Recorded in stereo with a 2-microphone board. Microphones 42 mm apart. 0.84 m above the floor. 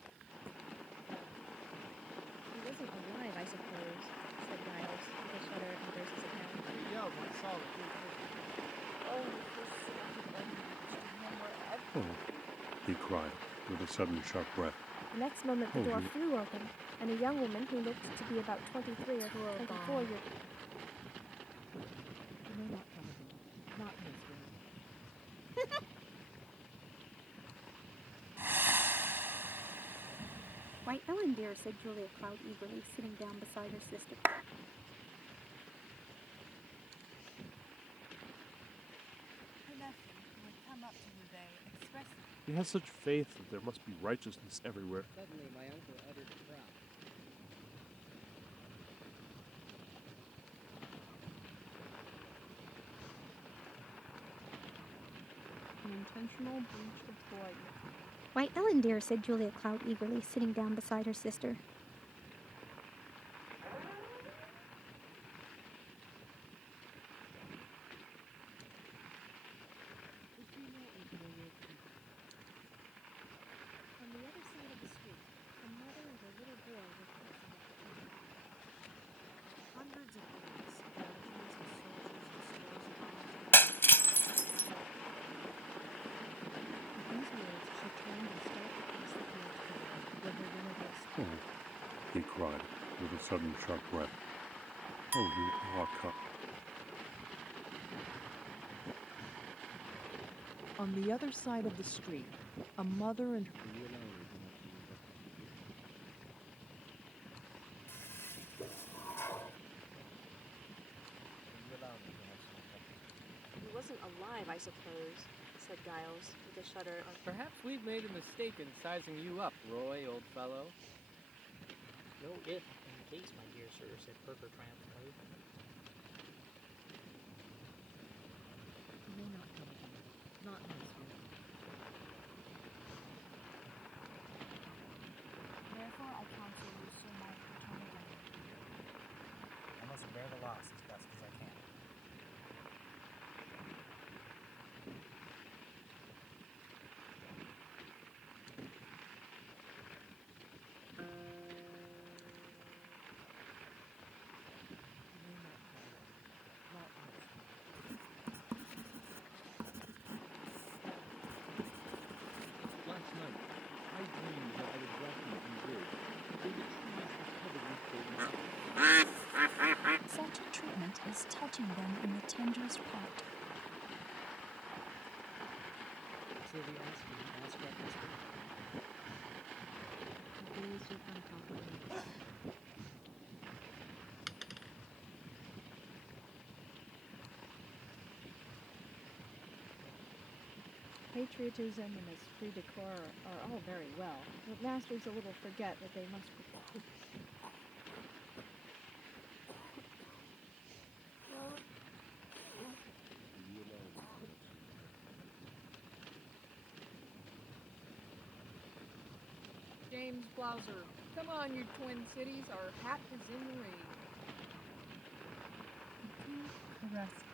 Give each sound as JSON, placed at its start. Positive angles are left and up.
{"t": 0.5, "sound": "a thud", "side_deg": -55}
{"t": 2.5, "sound": "a woman speaking", "side_deg": -30}
{"t": 6.7, "sound": "a man speaking", "side_deg": 25}
{"t": 9.0, "sound": "a woman speaking", "side_deg": -55}
{"t": 11.9, "sound": "a man speaking", "side_deg": -10}
{"t": 15.1, "sound": "a woman speaking", "side_deg": 50}
{"t": 19.2, "sound": "a woman speaking", "side_deg": 35}
{"t": 22.5, "sound": "a woman speaking", "side_deg": 45}
{"t": 25.6, "sound": "a giggle", "side_deg": 10}
{"t": 28.4, "sound": "breathing", "side_deg": -65}
{"t": 30.9, "sound": "a woman speaking", "side_deg": -50}
{"t": 34.2, "sound": "a clap", "side_deg": -60}
{"t": 39.7, "sound": "a woman speaking", "side_deg": 5}
{"t": 42.5, "sound": "a man speaking", "side_deg": -15}
{"t": 45.1, "sound": "a man speaking", "side_deg": -35}
{"t": 51.2, "sound": "an explosion", "side_deg": -35}
{"t": 55.8, "sound": "a woman speaking", "side_deg": 60}
{"t": 58.4, "sound": "a woman speaking", "side_deg": 20}
{"t": 63.6, "sound": "a squeak", "side_deg": -70}
{"t": 70.4, "sound": "a woman speaking", "side_deg": -80}
{"t": 74.0, "sound": "a woman speaking", "side_deg": -20}
{"t": 79.7, "sound": "a woman speaking", "side_deg": 5}
{"t": 83.5, "sound": "breaking glass", "side_deg": 65}
{"t": 87.0, "sound": "a woman speaking", "side_deg": 0}
{"t": 91.2, "sound": "a man speaking", "side_deg": -65}
{"t": 95.1, "sound": "a clink", "side_deg": -50}
{"t": 100.8, "sound": "a woman speaking", "side_deg": 30}
{"t": 103.6, "sound": "a man speaking", "side_deg": 55}
{"t": 107.9, "sound": "a toilet flushing", "side_deg": 80}
{"t": 111.5, "sound": "a man speaking", "side_deg": 45}
{"t": 113.6, "sound": "a woman speaking", "side_deg": -20}
{"t": 117.3, "sound": "a man speaking", "side_deg": -50}
{"t": 122.2, "sound": "a man speaking", "side_deg": -30}
{"t": 129.1, "sound": "a woman speaking", "side_deg": 30}
{"t": 135.7, "sound": "a woman speaking", "side_deg": 45}
{"t": 139.8, "sound": "a man speaking", "side_deg": 75}
{"t": 144.9, "sound": "a cupboard door", "side_deg": -40}
{"t": 151.0, "sound": "a guitar", "side_deg": -65}
{"t": 155.1, "sound": "a woman speaking", "side_deg": -60}
{"t": 157.8, "sound": "writing", "side_deg": -75}
{"t": 162.8, "sound": "a man speaking", "side_deg": -25}
{"t": 168.2, "sound": "a bird", "side_deg": -55}
{"t": 170.1, "sound": "a woman speaking", "side_deg": -10}
{"t": 176.5, "sound": "a man speaking", "side_deg": -10}
{"t": 180.4, "sound": "a woman speaking", "side_deg": 20}
{"t": 181.9, "sound": "a sneeze", "side_deg": 10}
{"t": 184.3, "sound": "a dropped coin", "side_deg": -5}
{"t": 191.1, "sound": "a woman speaking", "side_deg": 5}
{"t": 196.5, "sound": "throat clearing", "side_deg": 50}
{"t": 203.3, "sound": "a man speaking", "side_deg": 50}
{"t": 209.9, "sound": "a woman speaking", "side_deg": -40}
{"t": 216.0, "sound": "a woman speaking", "side_deg": -80}